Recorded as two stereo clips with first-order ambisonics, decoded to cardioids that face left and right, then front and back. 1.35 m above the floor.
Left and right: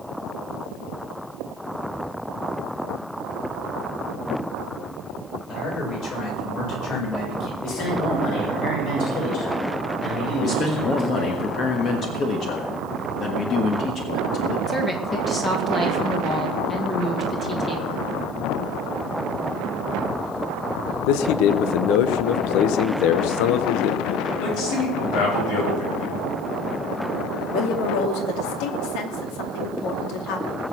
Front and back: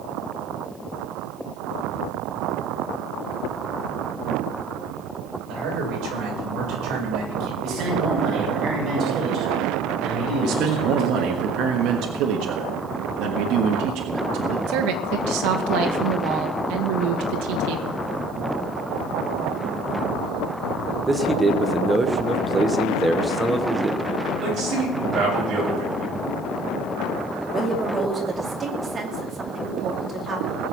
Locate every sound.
5.5 s a man speaking: 140° left, 6.5 m
7.6 s a man speaking: 120° left, 6.5 m
10.4 s a man speaking: 150° left, 1.5 m
14.7 s a woman speaking: 160° left, 1.8 m
21.0 s a man speaking: 95° left, 1.0 m
24.4 s a man speaking: 120° left, 8.5 m
27.5 s a woman speaking: 110° left, 2.5 m